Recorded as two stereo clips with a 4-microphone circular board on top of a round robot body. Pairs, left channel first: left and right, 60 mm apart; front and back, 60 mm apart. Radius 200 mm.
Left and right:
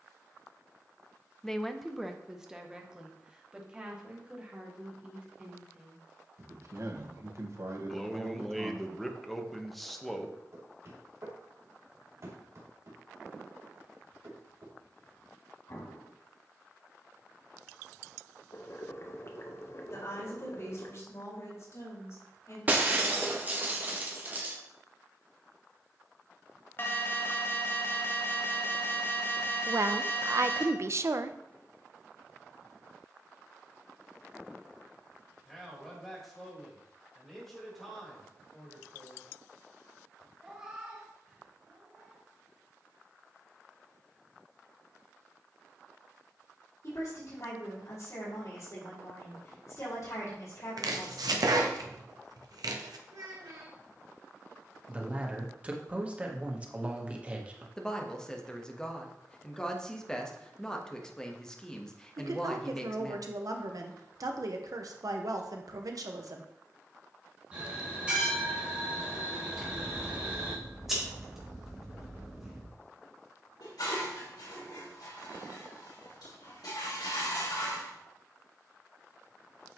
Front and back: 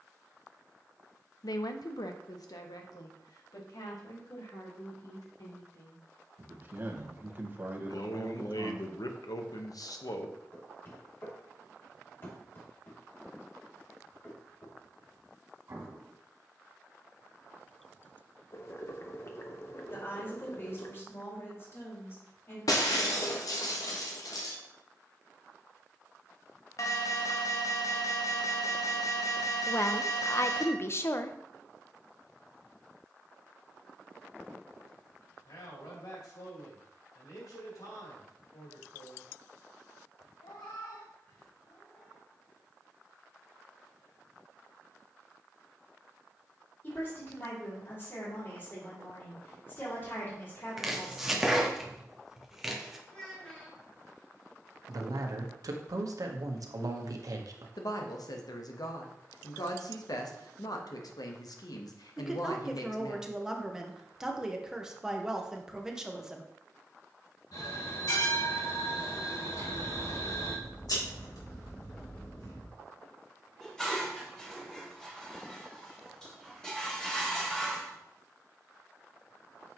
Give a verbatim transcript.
They went to breakfast directly, but Catherine could hardly eat anything. You can. You can find it all. Only the ripped open slope. The eyes of the vase were small red stones, and well, I couldn't be sure. Now run back slowly, an inch at a time, ordered Thor. He burst into my room unceremoniously one morning, still attired in his traveling costume. The ladder took post at once along the edge. The Bible says there is a God, and God sees best not to explain his schemes and why he makes man. You could not give her over to a lumberman, doubly accursed by wealth and provincialism.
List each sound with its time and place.
1.4 s a woman speaking: 10° left, 0.7 m; by 6.0 s 20° right, 3.5 m
6.4 s a man speaking: 125° right, 1.6 m
7.9 s a man speaking: straight ahead, 1.3 m
10.5 s knocking: 55° right, 3 m
15.7 s an explosion: 130° left, 1.7 m
18.5 s boiling: 45° left, 1.2 m
19.9 s a woman speaking: 50° left, 5 m
22.7 s breaking glass: 30° right, 0.6 m
26.8 s an alarm: 35° left, 1.1 m
29.7 s a woman speaking: 45° right, 0.6 m
35.5 s a man speaking: straight ahead, 4.5 m
40.4 s a cat meowing: 15° right, 1.5 m
46.8 s a woman speaking: 55° left, 5 m
50.8 s chopping: 95° right, 1.0 m
53.1 s a child speaking: 70° right, 1.9 m
54.9 s a man speaking: 160° right, 1.3 m
57.8 s a woman speaking: 10° left, 1.3 m
62.2 s a woman speaking: 100° right, 1.5 m
67.5 s a bell: 20° right, 3.5 m
69.5 s scissors: 5° right, 4 m
73.6 s dishes clattering: 80° left, 3 m